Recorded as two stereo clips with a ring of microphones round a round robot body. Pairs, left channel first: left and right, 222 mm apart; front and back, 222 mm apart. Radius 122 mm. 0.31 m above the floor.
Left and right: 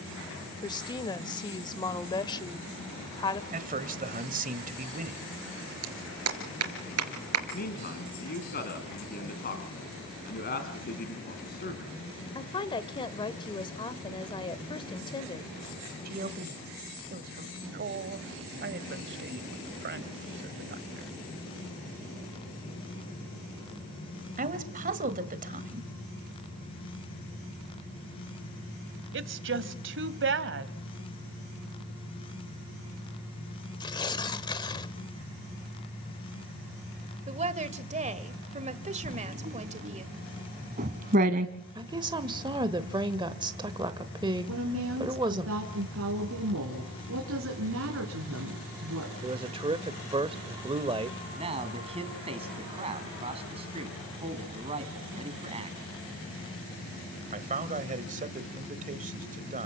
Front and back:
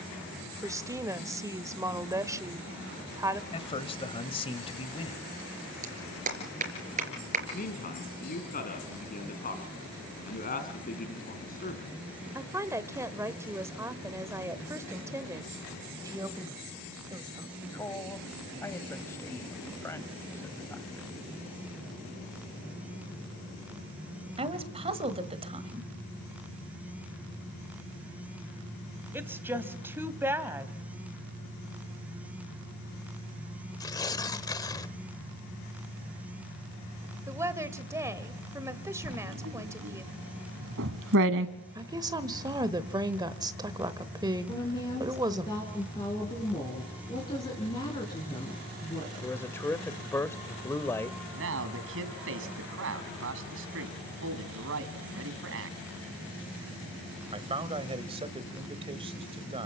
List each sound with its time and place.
0.6 s a woman speaking: 125° left, 0.9 m
3.5 s a man speaking: 55° right, 1.5 m
5.8 s a clap: 120° right, 4 m
7.5 s a man speaking: 45° left, 3 m
12.3 s a woman speaking: 120° left, 1.0 m
16.1 s a woman speaking: 115° right, 1.2 m
17.6 s a man speaking: 75° right, 1.4 m
24.4 s a woman speaking: 125° right, 1.8 m
29.1 s a woman speaking: 100° right, 1.7 m
33.8 s tearing paper: 50° left, 0.9 m
37.3 s a woman speaking: 115° right, 1.2 m
39.0 s writing: 145° right, 1.3 m
41.8 s a woman speaking: 130° right, 1.0 m
44.5 s a woman speaking: 70° right, 3.5 m
49.2 s a man speaking: 65° right, 1.0 m
51.4 s a man speaking: 155° right, 2.5 m
57.3 s a man speaking: 125° right, 1.2 m